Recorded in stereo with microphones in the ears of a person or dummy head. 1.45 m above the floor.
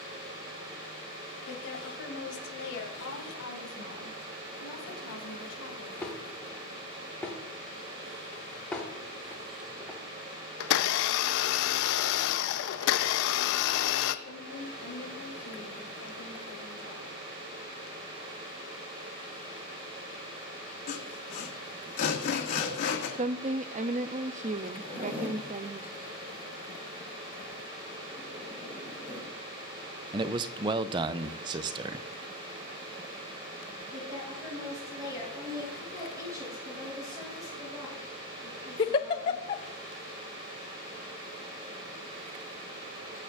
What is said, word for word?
With their uppermost layer all his eyes on. He also tells me which happened. Something eminently human beckoned from his. And it was well done, sister. With the uppermost layer only a couple of inches below the surface of the water.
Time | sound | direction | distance
1.4 | a woman speaking | 75° left (ahead or behind) | 4 m
3.0 | a woman speaking | 80° left | 6 m
6.0 | dishes clattering | 5° left (ahead or behind) | 2.5 m
10.6 | a blender | 75° left (ahead or behind) | 0.7 m
14.2 | a woman speaking | 85° left | 3 m
20.9 | sawing | 60° left (ahead or behind) | 2 m
23.2 | a woman speaking | 30° right (ahead or behind) | 0.6 m
24.8 | a zipper | 10° right (ahead or behind) | 3 m
30.1 | a man speaking | 25° right (ahead or behind) | 0.5 m
33.9 | a woman speaking | 20° right (ahead or behind) | 7 m
38.8 | a giggle | 20° left (ahead or behind) | 0.6 m